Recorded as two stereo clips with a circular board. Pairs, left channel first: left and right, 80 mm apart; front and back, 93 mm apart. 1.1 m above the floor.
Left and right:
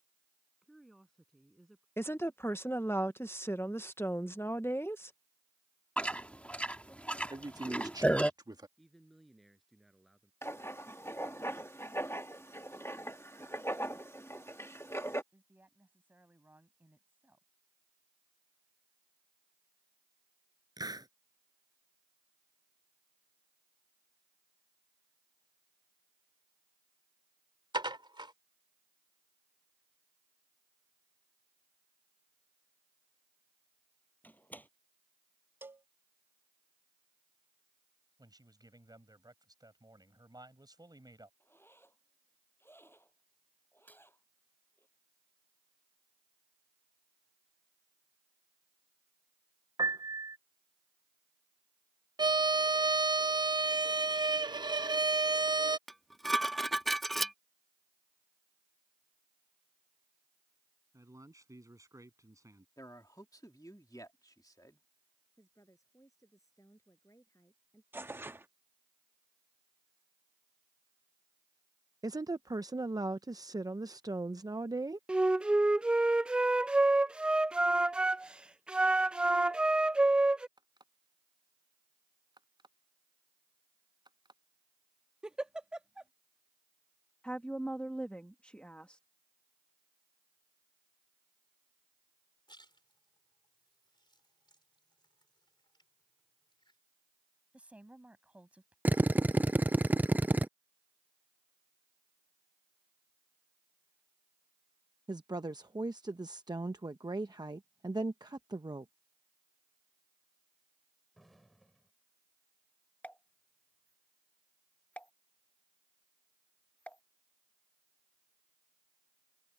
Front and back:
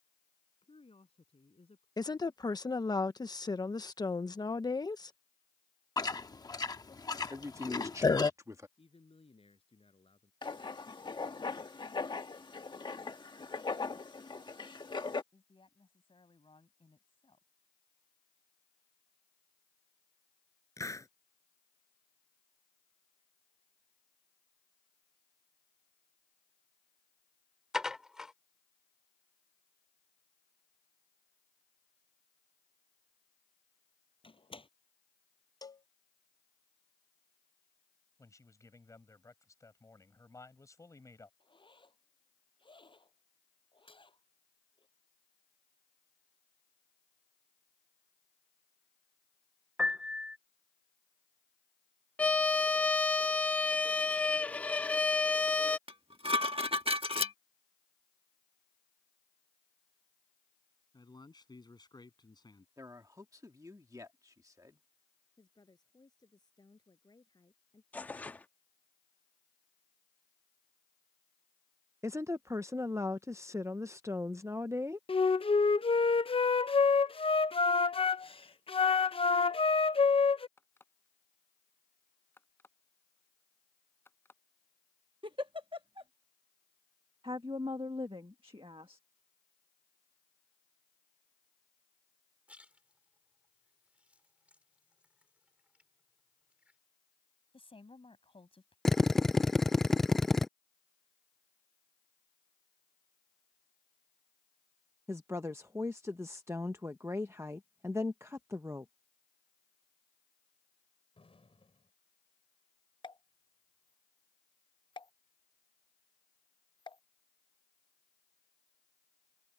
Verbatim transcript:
Isn't a person allowed to sit on the stones nowadays? Everything is charged with a... Even millionaires do not allow them. Is the act necessarily wrong in itself? When she was giving them their breakfast that morning, her mind was fully made up. At lunch, these were scraped and sanded. There are hopes of you yet, she said. His brothers hoisted the stone to a great height and... Isn't a person allowed to sit on the stones nowadays? Have you a mother living? She asked. The same remark holds of... His brothers hoisted the stone to a great height and then cut the rope.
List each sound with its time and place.
0.6 s a woman speaking: 5° left
2.0 s a woman speaking: 35° left
6.0 s chewing: 20° left
7.3 s a man speaking: 120° right
8.8 s a man speaking: straight ahead
10.4 s writing: 35° left
15.3 s a man speaking: 25° right
20.8 s a hiss: 55° right
27.7 s dishes clattering: 95° right
34.2 s a door slam: 20° left
35.6 s a cowbell: 35° right
38.2 s a man speaking: 55° right
41.4 s a zipper: 30° left
43.9 s a bell: 20° left
49.8 s a piano: 100° right
52.2 s a violin: 75° right
55.9 s dishes clattering: straight behind
60.9 s a man speaking: 40° right
62.8 s a man speaking: 130° left
65.4 s a woman speaking: 45° left
67.9 s tearing paper: 60° right
72.0 s a woman speaking: 120° right
75.1 s a flute: 10° right
80.6 s an alarm clock: 65° right
85.2 s a giggle: 170° right
87.2 s a woman speaking: 165° left
92.5 s a splash: 105° left
97.5 s a woman speaking: 15° right
98.8 s a drill: 80° right
105.1 s a woman speaking: 120° right
111.2 s an explosion: straight ahead
113.0 s a pop: 20° left